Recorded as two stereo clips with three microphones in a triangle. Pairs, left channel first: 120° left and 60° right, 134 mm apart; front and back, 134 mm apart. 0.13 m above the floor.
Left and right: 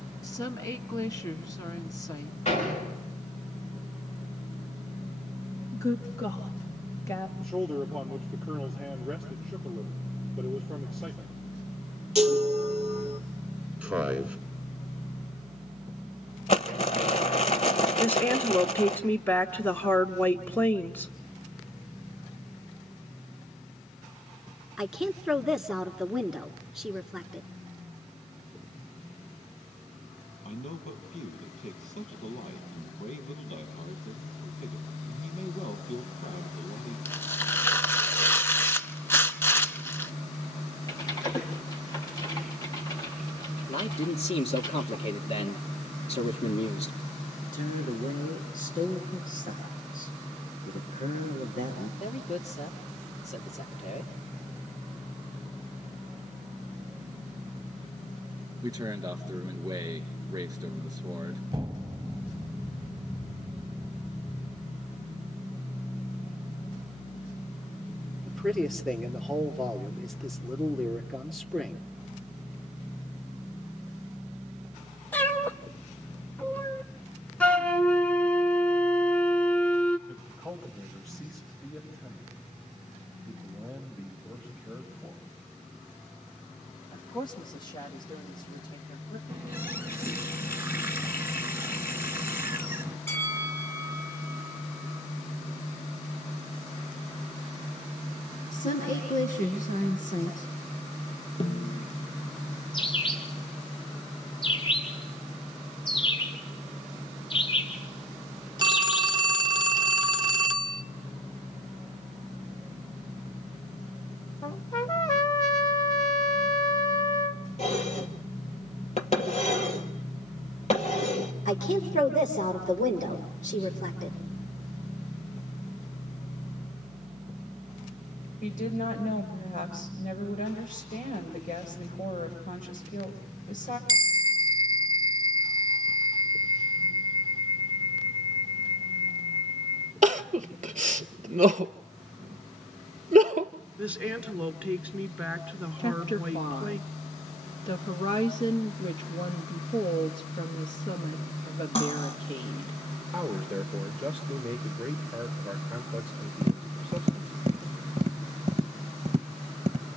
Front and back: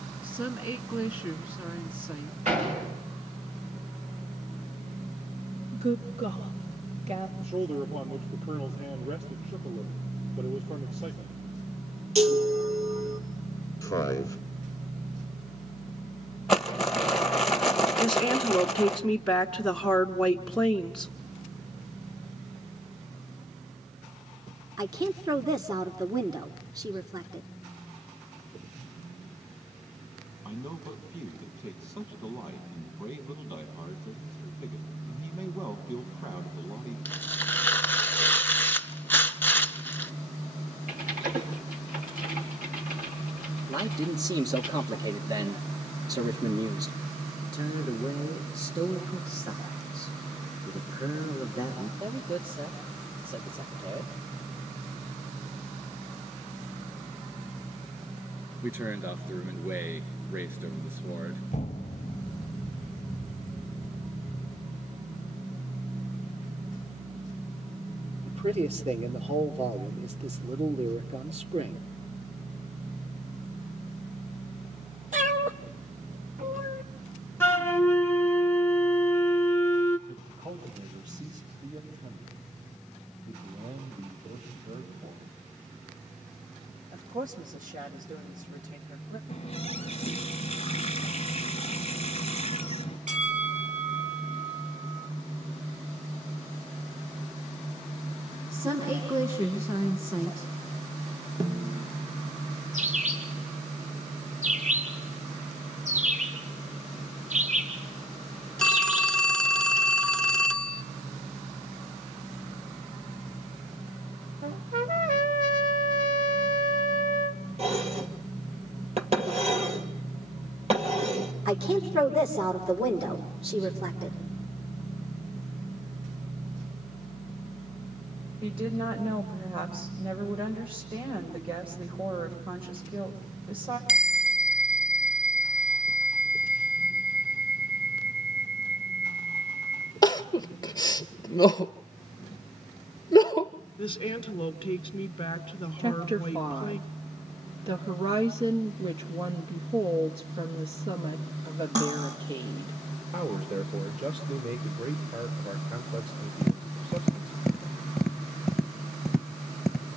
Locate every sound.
0.2 s a woman speaking: 120° left, 1.6 m
2.5 s a door slam: 155° left, 6.5 m
5.7 s a woman speaking: straight behind, 2.5 m
7.4 s a man speaking: 150° right, 2 m
12.2 s a chime: 145° right, 1.9 m
13.8 s a man speaking: 5° left, 1.2 m
16.5 s crumpling: 85° left, 1.2 m
18.0 s a woman speaking: 75° left, 1.4 m
24.8 s a woman speaking: 140° right, 1.2 m
30.4 s a man speaking: 110° left, 3 m
37.0 s tearing paper: 60° left, 0.6 m
40.9 s typing on a keyboard: 175° right, 6 m
43.7 s a man speaking: 130° left, 1.7 m
47.5 s a woman speaking: 120° left, 6 m
52.0 s a man speaking: 140° left, 3 m
58.6 s a man speaking: 115° right, 2.0 m
61.5 s an explosion: straight ahead, 1.2 m
68.2 s a man speaking: 150° right, 2 m
75.1 s a cat meowing: 165° right, 1.3 m
77.4 s a flute: 50° left, 0.8 m
80.1 s a man speaking: 150° right, 7 m
86.9 s a woman speaking: 175° left, 5 m
89.3 s a running tap: 5° left, 1.3 m
93.1 s a bell: 170° right, 4 m
98.5 s a woman speaking: 120° left, 5.5 m
101.4 s a snare drum: 140° left, 0.7 m
102.7 s a bird: 165° left, 2.5 m
108.6 s a phone ringing: 80° right, 0.8 m
114.4 s a trumpet: straight behind, 1.0 m
117.6 s dishes clattering: 145° left, 2.5 m
121.5 s a woman speaking: 135° left, 6.5 m
128.4 s a woman speaking: 130° left, 7 m
133.9 s a bell: 100° right, 0.6 m
140.0 s crying: 60° right, 0.7 m
143.8 s a woman speaking: 15° left, 1.4 m
145.8 s a woman speaking: 155° left, 2 m
151.8 s cutlery clinking: 155° left, 3 m
153.1 s a man speaking: 140° right, 2 m
156.4 s tapping: 85° right, 0.9 m